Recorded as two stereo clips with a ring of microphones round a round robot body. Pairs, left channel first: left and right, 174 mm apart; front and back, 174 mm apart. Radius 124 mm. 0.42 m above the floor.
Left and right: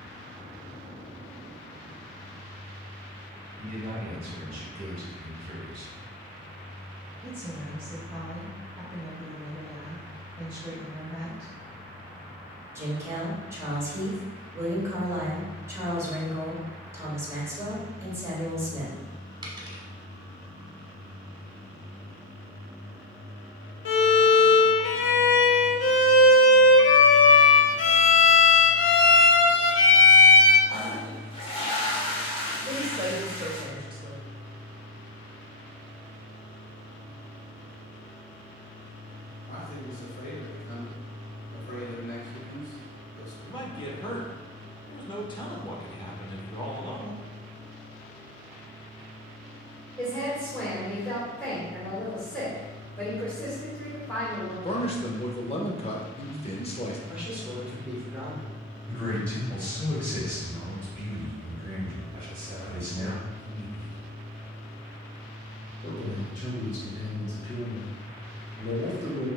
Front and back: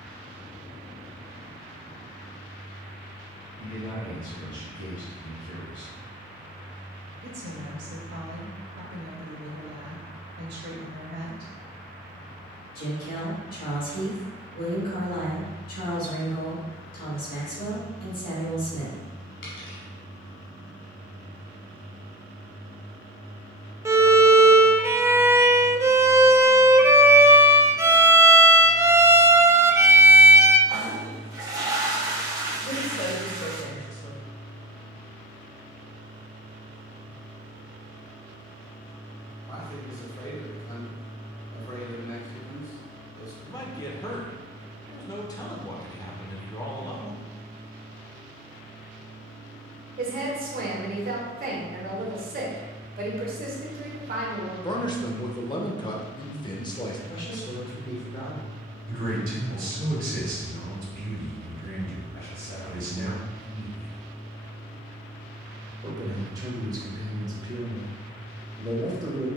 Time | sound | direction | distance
3.6 | a man speaking | 50° right | 1.6 m
7.2 | a woman speaking | 170° right | 1.4 m
12.8 | a woman speaking | 20° right | 2 m
19.4 | a dropped coin | 25° right | 1.4 m
23.9 | a violin | 105° left | 0.5 m
30.7 | a toilet flushing | 125° left | 1.3 m
32.6 | a woman speaking | 40° right | 1.6 m
39.5 | a man speaking | 65° left | 2 m
43.4 | a man speaking | 50° left | 1.0 m
50.0 | a woman speaking | 175° left | 1.5 m
54.6 | a man speaking | 55° left | 0.9 m
57.1 | a man speaking | 15° right | 1.4 m
58.9 | a man speaking | 170° left | 2 m
62.1 | a man speaking | 55° right | 1.5 m
65.8 | a man speaking | 120° left | 1.9 m